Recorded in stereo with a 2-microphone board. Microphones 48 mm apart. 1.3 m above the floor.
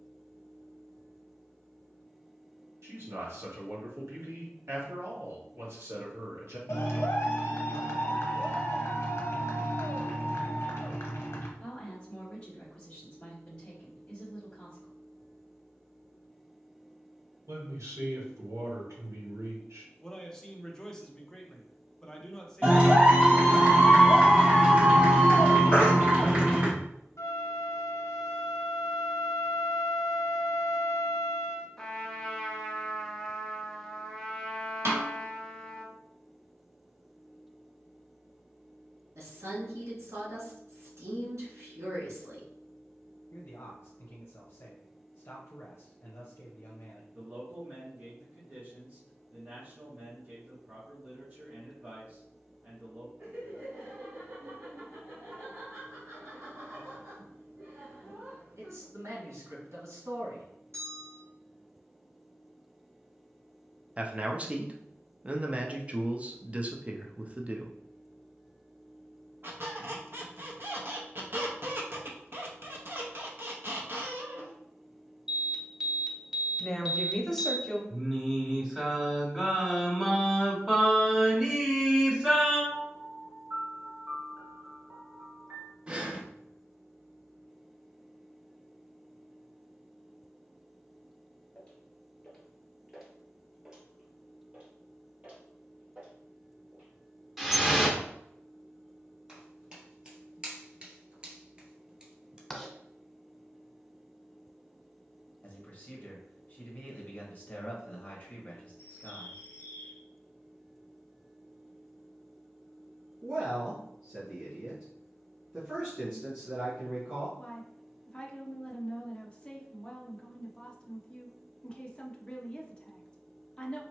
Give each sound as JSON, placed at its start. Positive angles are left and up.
{"t": 2.8, "sound": "a man speaking", "side_deg": -65, "distance_m": 1.6}
{"t": 6.7, "sound": "a clap", "side_deg": 65, "distance_m": 0.8}
{"t": 11.6, "sound": "a woman speaking", "side_deg": 15, "distance_m": 1.0}
{"t": 17.5, "sound": "a man speaking", "side_deg": -75, "distance_m": 1.5}
{"t": 20.0, "sound": "a man speaking", "side_deg": 15, "distance_m": 0.9}
{"t": 22.6, "sound": "a clap", "side_deg": -30, "distance_m": 1.6}
{"t": 25.7, "sound": "a baby crying", "side_deg": 35, "distance_m": 1.4}
{"t": 27.2, "sound": "a flute", "side_deg": 80, "distance_m": 0.6}
{"t": 31.8, "sound": "a trumpet", "side_deg": 10, "distance_m": 0.9}
{"t": 34.9, "sound": "a snare drum", "side_deg": -70, "distance_m": 1.2}
{"t": 39.1, "sound": "a woman speaking", "side_deg": -85, "distance_m": 2.5}
{"t": 43.3, "sound": "a man speaking", "side_deg": 60, "distance_m": 0.8}
{"t": 47.1, "sound": "a man speaking", "side_deg": -30, "distance_m": 1.8}
{"t": 53.2, "sound": "laughter", "side_deg": -60, "distance_m": 1.4}
{"t": 58.6, "sound": "a man speaking", "side_deg": -80, "distance_m": 2.0}
{"t": 60.7, "sound": "a bell", "side_deg": -80, "distance_m": 1.7}
{"t": 64.0, "sound": "a man speaking", "side_deg": -25, "distance_m": 0.5}
{"t": 69.4, "sound": "a squeak", "side_deg": -50, "distance_m": 0.8}
{"t": 75.3, "sound": "an alarm", "side_deg": -10, "distance_m": 0.9}
{"t": 76.6, "sound": "a woman speaking", "side_deg": 5, "distance_m": 0.8}
{"t": 77.9, "sound": "singing", "side_deg": -5, "distance_m": 1.1}
{"t": 82.7, "sound": "a piano", "side_deg": -50, "distance_m": 0.8}
{"t": 85.9, "sound": "breathing", "side_deg": -25, "distance_m": 0.6}
{"t": 91.5, "sound": "footsteps", "side_deg": 20, "distance_m": 1.3}
{"t": 97.4, "sound": "dripping", "side_deg": -5, "distance_m": 0.9}
{"t": 99.3, "sound": "footsteps", "side_deg": -15, "distance_m": 2.0}
{"t": 102.5, "sound": "writing", "side_deg": 5, "distance_m": 0.9}
{"t": 105.4, "sound": "a man speaking", "side_deg": 35, "distance_m": 1.5}
{"t": 108.8, "sound": "a bird", "side_deg": 60, "distance_m": 0.9}
{"t": 113.2, "sound": "a man speaking", "side_deg": -30, "distance_m": 1.4}
{"t": 117.4, "sound": "a woman speaking", "side_deg": 20, "distance_m": 0.7}